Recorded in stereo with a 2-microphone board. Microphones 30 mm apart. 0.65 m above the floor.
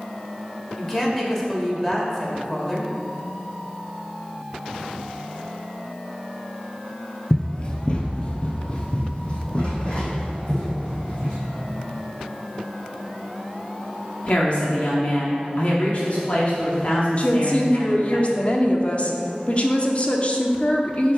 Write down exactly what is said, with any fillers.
You can't make us believe that, said her father. Harry, said the young man, I have reached this place through a thousand stairs. She had seen fewer years than any of us, but she was of such superb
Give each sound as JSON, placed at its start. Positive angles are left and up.
{"t": 0.8, "sound": "a woman speaking", "side_deg": 10, "distance_m": 1.9}
{"t": 7.3, "sound": "running footsteps", "side_deg": 25, "distance_m": 0.7}
{"t": 14.2, "sound": "a woman speaking", "side_deg": 45, "distance_m": 1.6}
{"t": 17.2, "sound": "a woman speaking", "side_deg": 45, "distance_m": 1.0}